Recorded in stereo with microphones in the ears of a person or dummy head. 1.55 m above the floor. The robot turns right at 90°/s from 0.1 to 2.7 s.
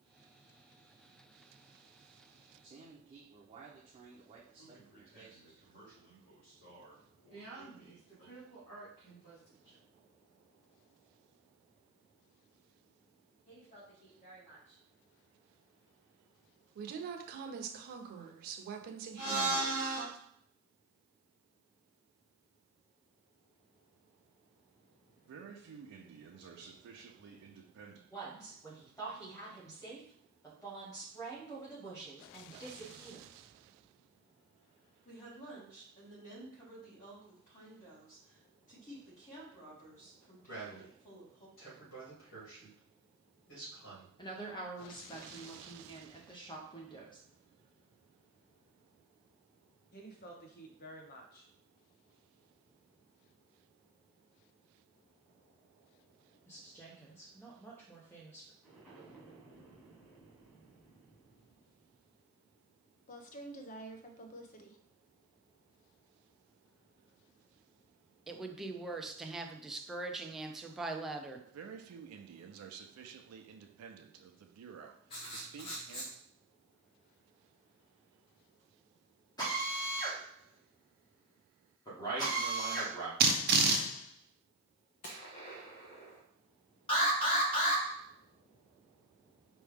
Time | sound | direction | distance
2.6 | a man speaking | 20° right (ahead or behind) | 0.8 m
4.6 | a man speaking | 65° left (ahead or behind) | 2.5 m
7.3 | a woman speaking | 55° left (ahead or behind) | 2.5 m
13.4 | a woman speaking | 40° left (ahead or behind) | 2.5 m
16.8 | a woman speaking | 55° right (ahead or behind) | 0.9 m
19.2 | a blender | 40° left (ahead or behind) | 1.6 m
25.3 | a man speaking | 75° right (ahead or behind) | 0.8 m
28.1 | a woman speaking | 20° left (ahead or behind) | 2 m
35.0 | a woman speaking | 45° left (ahead or behind) | 2.5 m
40.5 | a man speaking | 70° left (ahead or behind) | 3 m
44.2 | a woman speaking | 25° left (ahead or behind) | 0.7 m
49.9 | a woman speaking | 50° left (ahead or behind) | 0.7 m
56.5 | a woman speaking | 10° left (ahead or behind) | 0.8 m
58.6 | an explosion | 10° left (ahead or behind) | 2 m
63.1 | a woman speaking | 45° left (ahead or behind) | 0.6 m
68.3 | a woman speaking | centre (ahead or behind) | 0.6 m
71.5 | a man speaking | 90° right | 0.7 m
75.1 | writing | 20° left (ahead or behind) | 0.6 m
79.4 | a drill | 25° left (ahead or behind) | 1.5 m
81.8 | a man speaking | 25° left (ahead or behind) | 1.5 m
83.2 | a drill | 55° right (ahead or behind) | 0.7 m
85.0 | a gunshot | 30° left (ahead or behind) | 0.8 m
86.9 | an alarm | 30° left (ahead or behind) | 1.4 m